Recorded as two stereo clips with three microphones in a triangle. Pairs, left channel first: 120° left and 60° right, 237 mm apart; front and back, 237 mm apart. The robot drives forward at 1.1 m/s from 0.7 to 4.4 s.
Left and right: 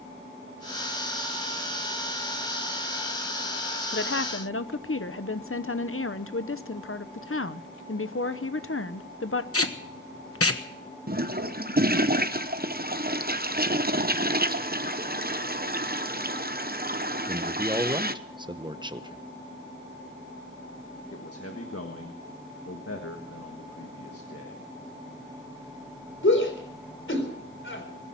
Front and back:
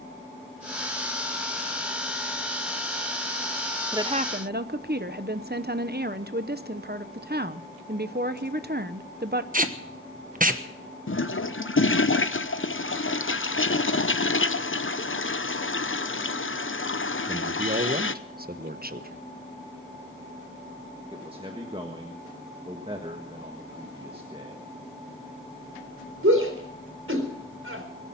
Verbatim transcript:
But it happened that Uncle Peter had been sent on an errand to a distant part of the town, and before he returned, the but... "Can you be all right?" said Lord Chiltern. "It was heavy going, though better than on the previous day."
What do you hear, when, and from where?
3.9 s a woman speaking: 100° left, 0.7 m; by 9.4 s 135° left, 1.0 m
9.5 s tape being pulled: 125° left, 1.2 m
11.1 s a toilet flushing: 20° right, 0.8 m
17.3 s a man speaking: 130° right, 1.0 m
21.1 s a man speaking: 115° left, 1.7 m
26.2 s a shout: 150° left, 4.5 m